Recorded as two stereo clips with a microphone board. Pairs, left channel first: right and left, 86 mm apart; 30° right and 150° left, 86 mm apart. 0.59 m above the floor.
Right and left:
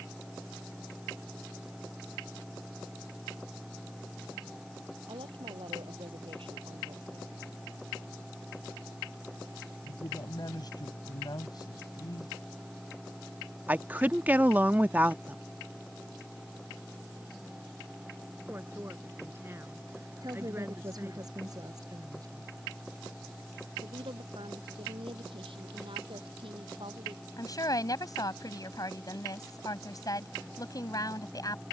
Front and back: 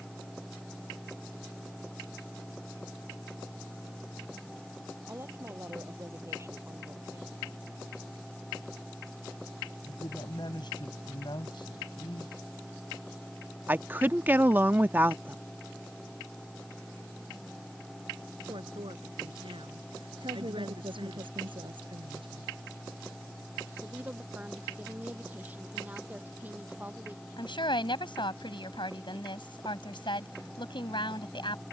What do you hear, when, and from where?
5.1 s a woman speaking: 85° left; by 7.3 s 95° left
9.8 s a man speaking: 55° right
13.7 s a woman speaking: 125° left
18.5 s a woman speaking: 150° left
20.2 s a woman speaking: 135° left
23.8 s a woman speaking: 80° left
27.4 s a woman speaking: 45° right